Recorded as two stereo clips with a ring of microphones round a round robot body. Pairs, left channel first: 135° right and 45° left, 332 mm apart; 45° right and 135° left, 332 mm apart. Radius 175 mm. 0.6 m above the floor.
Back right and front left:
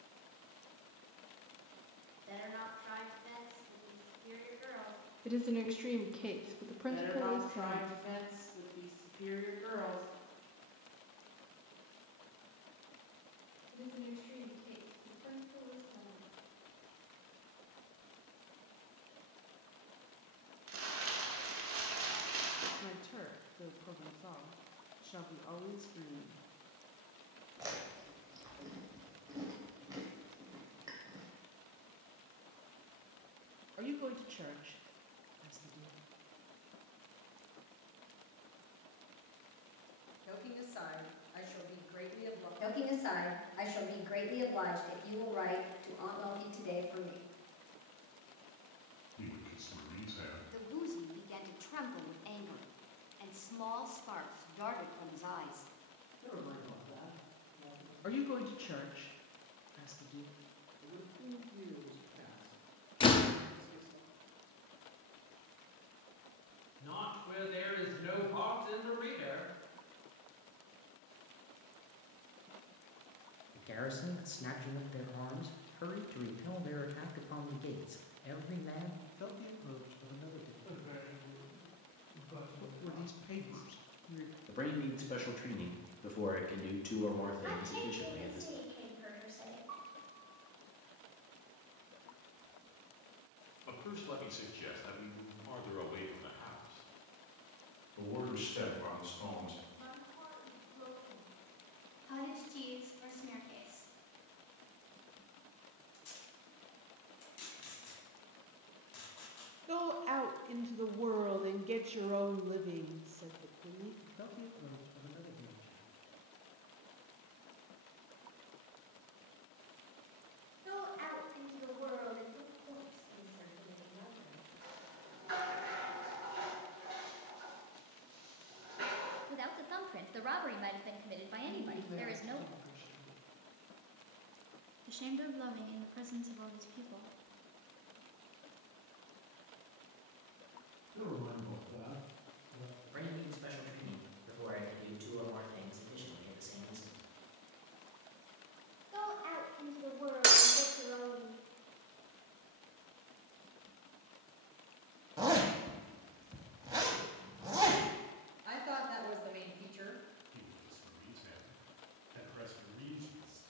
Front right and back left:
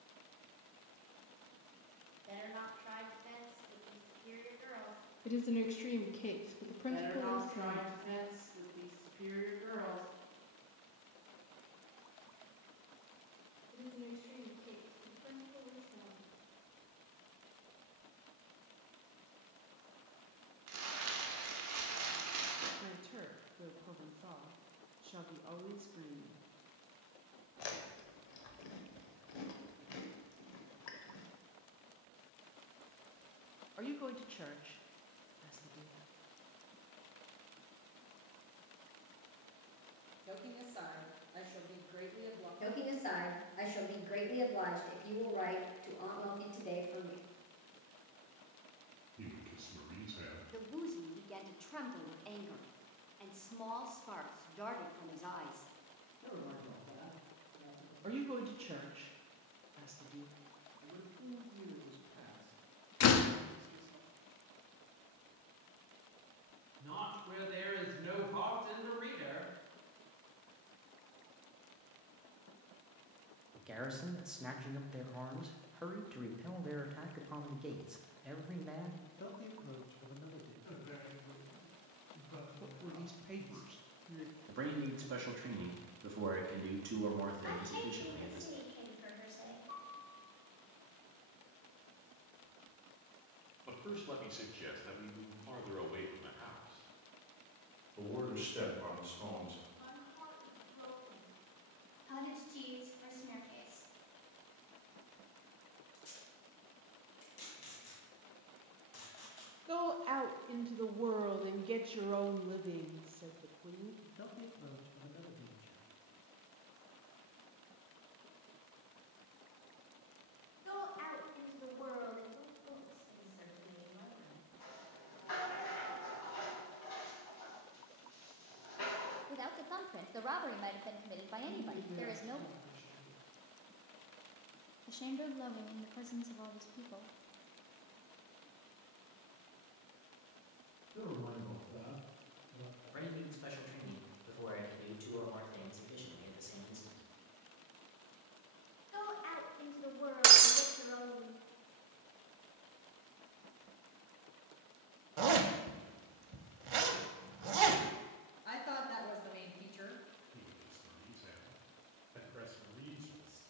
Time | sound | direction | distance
2.3 | a woman speaking | 80° left | 1.5 m
5.2 | a woman speaking | 35° right | 0.7 m
6.9 | a woman speaking | 160° right | 1.8 m
13.7 | a woman speaking | 145° right | 2.5 m
20.7 | crumpling | 95° left | 0.9 m
22.8 | a woman speaking | 175° left | 0.6 m
27.6 | chewing | 35° right | 0.9 m
33.8 | a woman speaking | 35° left | 0.7 m
40.3 | a woman speaking | 150° right | 1.2 m
42.6 | a woman speaking | 110° right | 1.5 m
49.2 | a man speaking | 160° right | 1.2 m
50.5 | a woman speaking | 130° right | 0.9 m
56.2 | a man speaking | 100° right | 1.8 m
58.0 | a woman speaking | 160° right | 0.7 m
60.8 | a man speaking | 105° left | 1.0 m
63.0 | a door slam | 65° right | 0.6 m
66.8 | a woman speaking | 175° right | 2 m
73.5 | a man speaking | 140° right | 0.9 m
79.0 | a man speaking | 95° right | 1.0 m
80.6 | a woman speaking | 65° right | 2.5 m
82.6 | a woman speaking | 135° right | 0.7 m
84.5 | a man speaking | 170° left | 0.9 m
87.4 | a woman speaking | 40° right | 3 m
89.7 | a piano | 65° left | 2.0 m
93.7 | a man speaking | 140° right | 1.5 m
98.0 | a man speaking | 140° right | 2 m
99.8 | a woman speaking | 5° right | 3 m
102.1 | a woman speaking | 95° right | 1.7 m
105.9 | tape being pulled | 95° right | 1.9 m
109.7 | a woman speaking | 85° left | 0.6 m
114.0 | a man speaking | 85° right | 0.8 m
120.7 | a woman speaking | 15° right | 1.5 m
122.3 | a woman speaking | 30° right | 3 m
124.6 | a rattle | 15° right | 3.5 m
129.3 | a woman speaking | 65° left | 0.6 m
131.4 | a woman speaking | 110° right | 1.7 m
134.9 | a woman speaking | 25° left | 0.6 m
140.9 | a man speaking | 15° left | 2.5 m
142.9 | a man speaking | 5° right | 1.7 m
148.9 | a woman speaking | 25° right | 1.3 m
150.2 | breaking glass | 105° left | 0.6 m
155.2 | a zipper | 125° left | 0.6 m
158.4 | a woman speaking | 5° right | 1.4 m
160.3 | a man speaking | 55° left | 1.6 m